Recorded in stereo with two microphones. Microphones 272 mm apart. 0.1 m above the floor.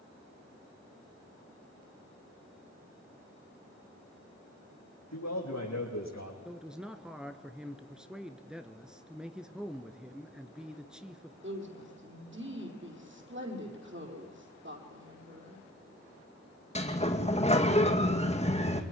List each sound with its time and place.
5.1 s a man speaking: 75° left (ahead or behind), 6 m
6.5 s a man speaking: 5° right (ahead or behind), 1.2 m
11.4 s a woman speaking: 45° right (ahead or behind), 4.5 m
16.8 s a sliding door: 25° left (ahead or behind), 2 m